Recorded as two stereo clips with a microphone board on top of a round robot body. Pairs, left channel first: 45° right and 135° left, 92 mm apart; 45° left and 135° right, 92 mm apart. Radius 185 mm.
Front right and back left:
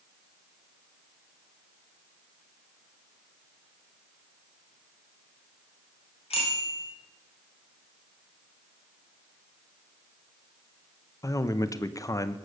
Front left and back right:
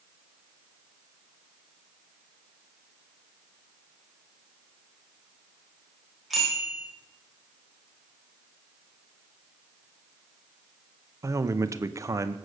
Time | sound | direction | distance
6.3 | a bicycle bell | 45° right | 3.5 m
11.2 | a man speaking | 90° right | 1.0 m